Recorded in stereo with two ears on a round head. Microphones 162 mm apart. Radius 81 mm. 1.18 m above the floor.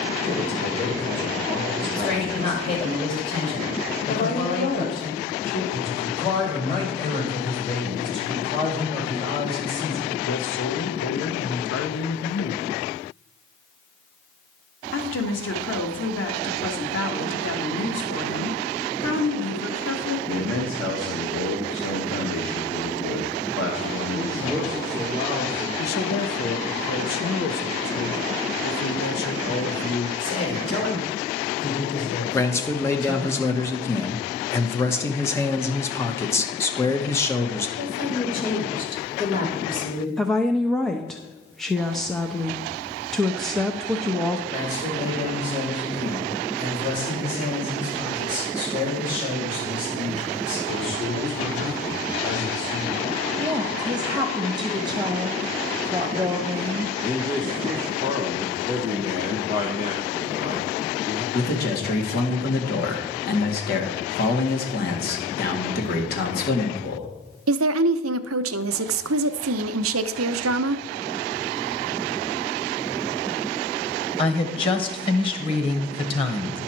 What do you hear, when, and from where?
0.2 s a man speaking: 55° left (ahead or behind), 4.5 m
1.9 s a woman speaking: 30° left (ahead or behind), 5 m
4.1 s a woman speaking: 50° left (ahead or behind), 3.5 m
5.7 s a man speaking: 30° left (ahead or behind), 5 m
10.1 s a man speaking: 75° left (ahead or behind), 0.8 m
14.9 s a woman speaking: 70° left (ahead or behind), 1.7 m
20.3 s a man speaking: 75° left (ahead or behind), 1.3 m
24.1 s a man speaking: 15° left (ahead or behind), 4 m
25.8 s a man speaking: 60° left (ahead or behind), 0.8 m
30.2 s a man speaking: 70° left (ahead or behind), 4 m
32.3 s a man speaking: 15° left (ahead or behind), 1.0 m
37.8 s a woman speaking: 50° left (ahead or behind), 2.5 m
40.2 s a woman speaking: centre (ahead or behind), 0.6 m
44.5 s a man speaking: 45° left (ahead or behind), 5 m
50.7 s a man speaking: 75° left (ahead or behind), 4 m
53.3 s a woman speaking: 5° right (ahead or behind), 1.5 m
57.0 s a man speaking: 45° left (ahead or behind), 1.6 m
61.3 s a man speaking: 60° left (ahead or behind), 1.9 m
67.5 s a woman speaking: 90° right, 0.5 m
74.2 s a woman speaking: 30° left (ahead or behind), 1.2 m